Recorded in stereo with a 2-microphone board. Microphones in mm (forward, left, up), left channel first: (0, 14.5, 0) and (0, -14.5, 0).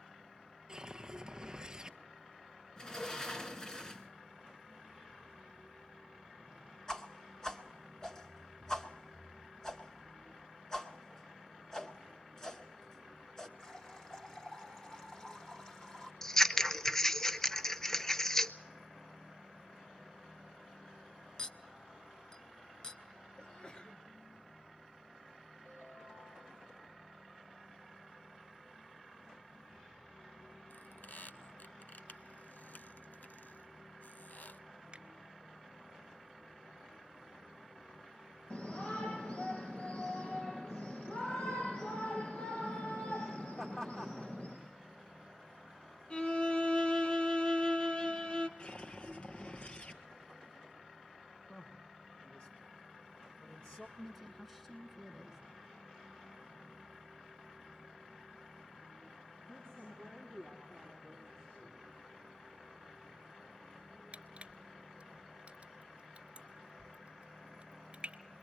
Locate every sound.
0.7 s a whoosh: 25° right (ahead or behind), 0.6 m
2.8 s a sliding door: 25° left (ahead or behind), 1.4 m
6.9 s a whoosh: 25° left (ahead or behind), 1.3 m
13.6 s a running tap: 25° left (ahead or behind), 4.5 m
16.2 s scissors: 15° left (ahead or behind), 0.6 m
21.4 s a clink: 25° left (ahead or behind), 0.7 m
23.4 s a sneeze: 35° left (ahead or behind), 2.0 m
25.6 s a ringtone: 65° left (ahead or behind), 8 m
30.7 s a squeak: 75° left (ahead or behind), 0.6 m
34.9 s a finger snap: 40° right (ahead or behind), 1.1 m
38.5 s a shout: 50° left (ahead or behind), 5.5 m
43.6 s laughter: 25° left (ahead or behind), 5.5 m
46.1 s a violin: 35° left (ahead or behind), 1.7 m
48.6 s a whoosh: 40° left (ahead or behind), 2.0 m
51.5 s a man speaking: 45° left (ahead or behind), 5.5 m
54.0 s a woman speaking: 10° left (ahead or behind), 5.5 m
59.4 s a woman speaking: 35° left (ahead or behind), 9 m
64.1 s crushing: 40° right (ahead or behind), 1.4 m